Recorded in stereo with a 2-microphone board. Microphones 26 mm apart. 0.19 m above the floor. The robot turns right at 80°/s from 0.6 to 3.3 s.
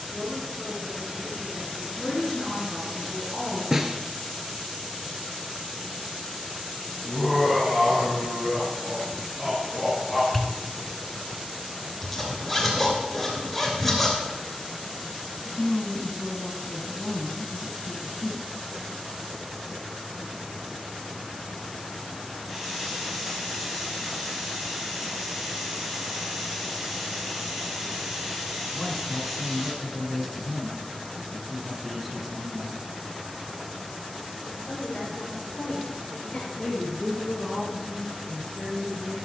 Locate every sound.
0.1 s a woman speaking: straight behind, 2 m; by 1.9 s 80° right, 2 m
2.0 s a woman speaking: 130° left, 2 m; by 3.6 s 120° right, 2 m
3.7 s a snare drum: 20° right (ahead or behind), 0.8 m
7.0 s laughter: 25° right (ahead or behind), 4 m
10.3 s a pop: 5° left (ahead or behind), 0.7 m
12.0 s a zipper: 10° left (ahead or behind), 3 m
15.4 s a woman speaking: 30° left (ahead or behind), 1.4 m
22.4 s a running tap: 15° right (ahead or behind), 3 m
28.7 s a man speaking: centre (ahead or behind), 1.7 m
34.5 s a woman speaking: 35° left (ahead or behind), 4 m
36.6 s a woman speaking: 10° left (ahead or behind), 2 m